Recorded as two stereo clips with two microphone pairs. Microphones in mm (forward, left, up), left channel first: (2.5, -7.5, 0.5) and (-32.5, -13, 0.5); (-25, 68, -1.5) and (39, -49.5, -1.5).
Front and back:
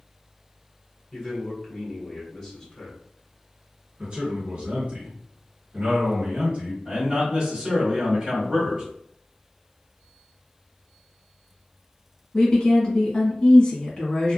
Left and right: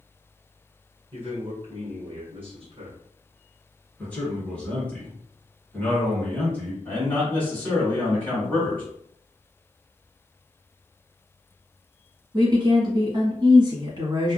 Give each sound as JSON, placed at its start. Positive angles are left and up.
{"t": 1.1, "sound": "a man speaking", "azimuth_deg": -75, "distance_m": 1.6}
{"t": 4.0, "sound": "a man speaking", "azimuth_deg": -170, "distance_m": 1.8}
{"t": 6.8, "sound": "a man speaking", "azimuth_deg": 175, "distance_m": 1.7}
{"t": 12.3, "sound": "a woman speaking", "azimuth_deg": -35, "distance_m": 1.3}